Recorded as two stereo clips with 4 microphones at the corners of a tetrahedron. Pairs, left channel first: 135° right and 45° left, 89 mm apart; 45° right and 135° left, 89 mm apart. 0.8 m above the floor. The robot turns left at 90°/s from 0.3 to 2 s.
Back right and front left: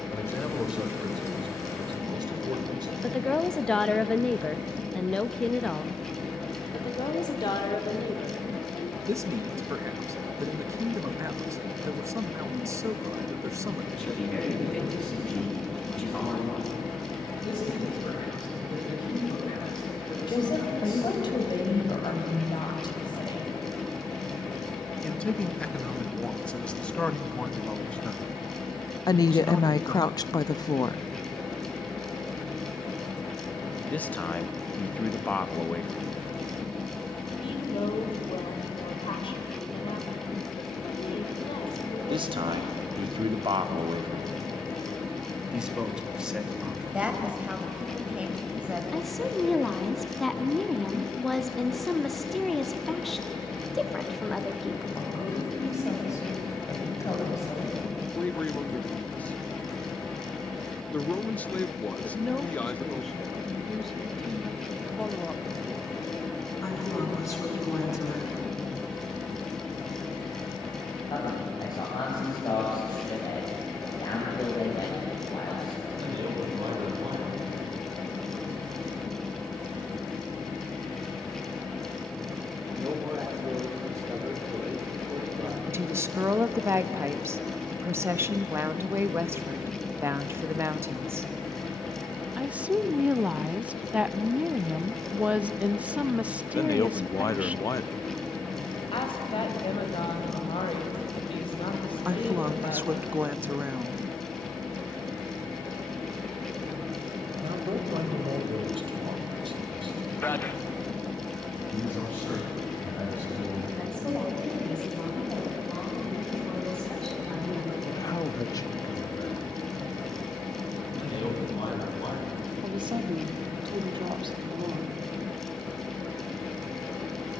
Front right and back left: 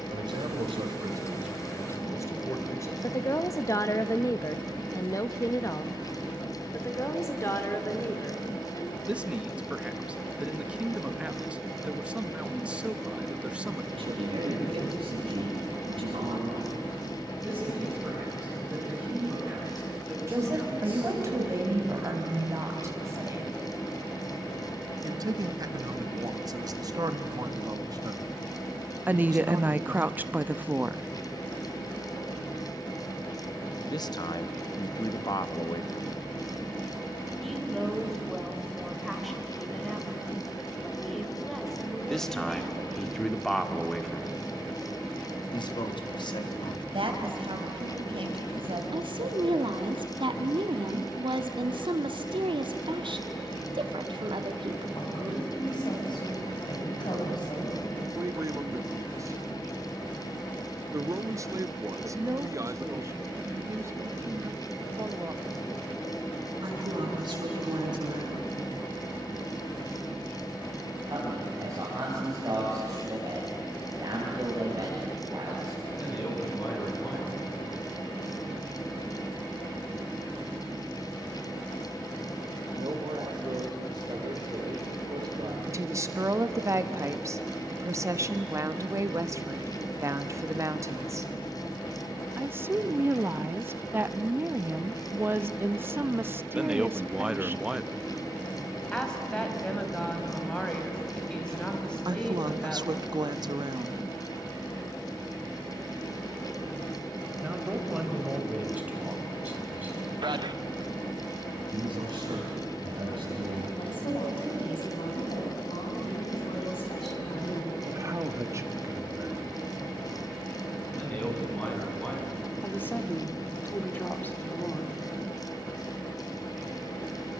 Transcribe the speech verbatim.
An example of such principles is to ordinance. But the girl is a daughter of a neighbor, and no kin at all. But the girl is a daughter of a neighbor. This means, perhaps, that in the kingdom of Alice there were some mountains so high that their summit was just buried beneath the sea. This means, perhaps, that in the kingdom of Alice there were Joseph, some mountains. Are you going to obey me or are you not? In taking economic wants as the starting point of our study. Anita and I crouched by the floor. This time, he threw the bottle away from me. He loathed wealth more passionately than ever, but he ate less. This time, he threw the bottle away from me. He spoke to me secondly. That is how the people came to possess it. I soon realized that Miriam was in some mysterious fashion different from other people. You said this week, tell us. Slavery among the Greeks. The Roman slave was, no in the eyes of most people, I thought this was going to I saw Hansi's dogs straight ahead, and down the hill they went, wild as and the open wider than one. No more asteroids discovered. To the skirl of the bagpipes, the procession wound away westward, bound for the mountains. I soon realized that Miriam was in some mysterious Then they opened wider and wider. Ask that demagogue Marius if he is not the I flung a swift glance around. Now don't mind the more words to all. Roger. These are certain. That is the rule. Peaceful activities along the hill all lead toward a special time. How had she come back? Then they opened wider and wider. Of a sudden, Toby drops the lawn.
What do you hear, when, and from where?
0.1 s a man speaking: 165° left, 3.5 m; by 2.9 s 10° left, 3.5 m
3.0 s a woman speaking: 60° right, 0.7 m
6.7 s a woman speaking: 100° right, 3 m
9.0 s a man speaking: 70° left, 1.1 m
13.9 s a man speaking: 155° left, 8 m
17.4 s a man speaking: 145° right, 9.5 m
20.3 s a woman speaking: 165° right, 4.5 m
25.0 s a man speaking: 150° left, 1.2 m
29.1 s a woman speaking: 160° right, 0.6 m
33.9 s a man speaking: 65° right, 0.7 m
37.4 s a woman speaking: 135° right, 4 m
42.1 s a man speaking: 40° left, 1.9 m
45.5 s a man speaking: 35° right, 1.9 m
46.9 s a woman speaking: 120° left, 4.5 m
48.9 s a woman speaking: 135° left, 1.9 m
55.0 s a woman speaking: 80° right, 6.5 m
58.1 s a man speaking: 160° left, 0.5 m
62.0 s a woman speaking: 140° left, 1.0 m
66.6 s a woman speaking: 170° left, 8.5 m
71.1 s a man speaking: 175° right, 5.5 m
76.0 s a man speaking: straight ahead, 5.5 m
82.8 s a man speaking: 110° left, 3 m
85.7 s a woman speaking: 95° left, 1.3 m
92.4 s a woman speaking: 105° left, 0.5 m
96.5 s a man speaking: 150° right, 0.6 m
98.9 s a woman speaking: 125° right, 4 m
102.0 s a woman speaking: 110° left, 0.7 m
107.4 s a man speaking: 65° left, 3.5 m
110.2 s a man speaking: 160° left, 1.3 m
111.7 s a man speaking: 155° left, 5.5 m
113.8 s a woman speaking: 55° right, 7 m
117.8 s a man speaking: 175° right, 1.3 m
121.0 s a man speaking: 120° right, 6 m
122.6 s a woman speaking: 25° left, 1.7 m